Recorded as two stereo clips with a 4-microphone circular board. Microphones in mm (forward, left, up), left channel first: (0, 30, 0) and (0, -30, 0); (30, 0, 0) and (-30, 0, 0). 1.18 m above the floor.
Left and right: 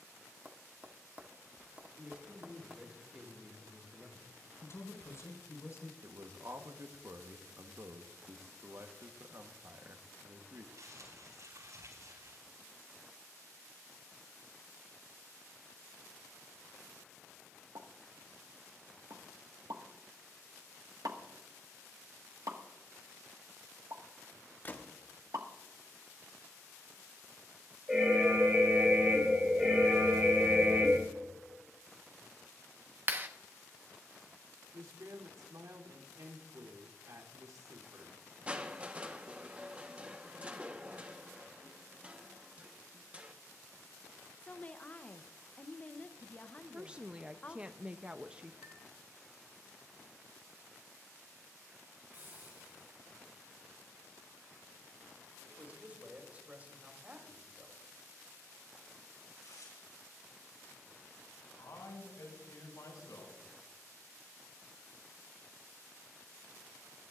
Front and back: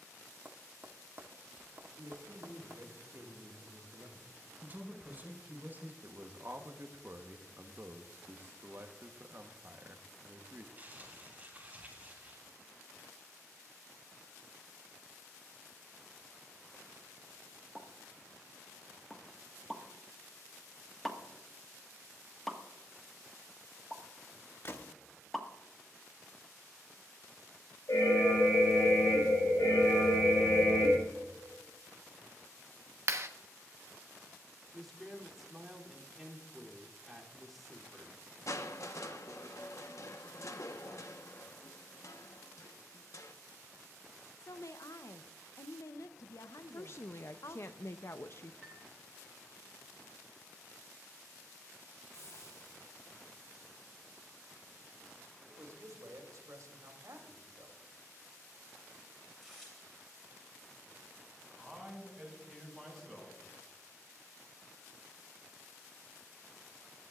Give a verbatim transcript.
Until the present, U S A it was obligatory on those who selected the umpire and agreed. Personally, I can't make out what she... It was his way of expressing how happy he felt. I educated myself.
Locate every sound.
0.5 s tapping: 150° right, 1.0 m
2.0 s a man speaking: 170° right, 2.5 m
4.6 s a man speaking: 125° left, 4 m
6.0 s a man speaking: 125° right, 1.0 m
10.8 s crumpling: 115° right, 7 m
17.8 s a pop: 85° right, 1.5 m
24.6 s a gunshot: 40° left, 1.0 m
27.9 s an alarm: 10° right, 5.5 m
33.1 s a clap: 140° right, 1.0 m
34.7 s a man speaking: 85° right, 3 m
38.5 s crushing: 25° right, 1.0 m
44.4 s a woman speaking: 25° left, 0.6 m
46.7 s a woman speaking: 20° right, 0.5 m
48.6 s a chime: 100° right, 1.9 m
52.1 s a hiss: 35° right, 7 m
55.5 s a man speaking: 155° right, 2.5 m
59.3 s tearing paper: 85° left, 7 m
61.6 s a man speaking: 85° left, 5.5 m